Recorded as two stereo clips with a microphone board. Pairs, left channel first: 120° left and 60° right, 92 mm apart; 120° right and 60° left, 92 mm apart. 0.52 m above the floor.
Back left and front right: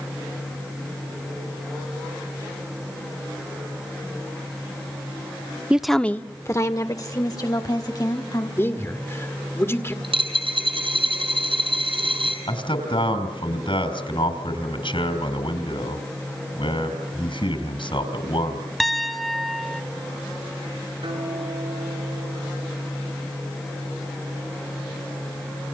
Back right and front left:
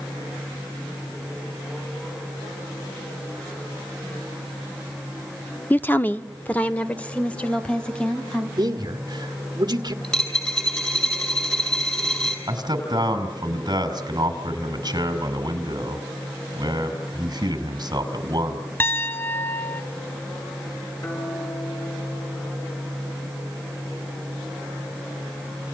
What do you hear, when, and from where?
5.7 s a woman speaking: 105° right, 0.6 m; by 8.5 s 160° left, 3 m
8.6 s a man speaking: 65° left, 1.7 m
10.0 s a dropped coin: 45° right, 5 m
12.5 s a man speaking: 105° left, 4 m
18.8 s a piano: 155° right, 0.8 m
21.0 s a guitar: 60° right, 9.5 m